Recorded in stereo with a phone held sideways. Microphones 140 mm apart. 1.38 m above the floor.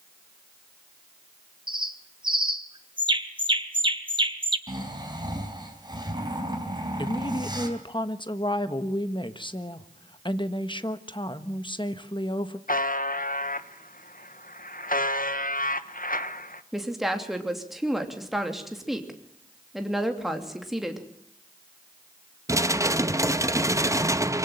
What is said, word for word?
Immediately upon its arrival, we made sail, and in a short time were safely over. Missus Dashwood was too much astonished to speak, and another pause succeeded.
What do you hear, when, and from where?
1.7 s a bird: 35° right (ahead or behind), 1.3 m
4.7 s snoring: 30° right (ahead or behind), 3.5 m
7.0 s a woman speaking: 35° left (ahead or behind), 1.3 m
12.7 s a buzzer: 80° left, 1.1 m
16.7 s a woman speaking: centre (ahead or behind), 3 m
22.5 s dishes clattering: 20° right (ahead or behind), 0.8 m